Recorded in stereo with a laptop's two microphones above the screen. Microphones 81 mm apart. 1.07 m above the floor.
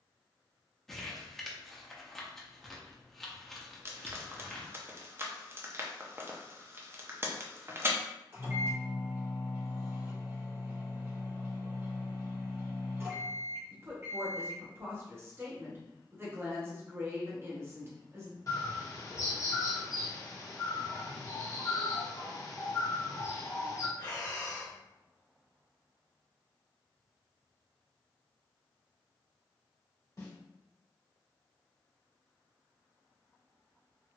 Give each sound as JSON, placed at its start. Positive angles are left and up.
{"t": 0.9, "sound": "crumpling", "side_deg": 5, "distance_m": 0.7}
{"t": 3.9, "sound": "frying", "side_deg": -30, "distance_m": 0.5}
{"t": 8.3, "sound": "a microwave", "side_deg": -30, "distance_m": 1.0}
{"t": 13.7, "sound": "a woman speaking", "side_deg": -30, "distance_m": 0.6}
{"t": 18.5, "sound": "a bird", "side_deg": 40, "distance_m": 0.7}
{"t": 24.0, "sound": "breathing", "side_deg": 45, "distance_m": 1.6}
{"t": 30.2, "sound": "a snare drum", "side_deg": 40, "distance_m": 1.3}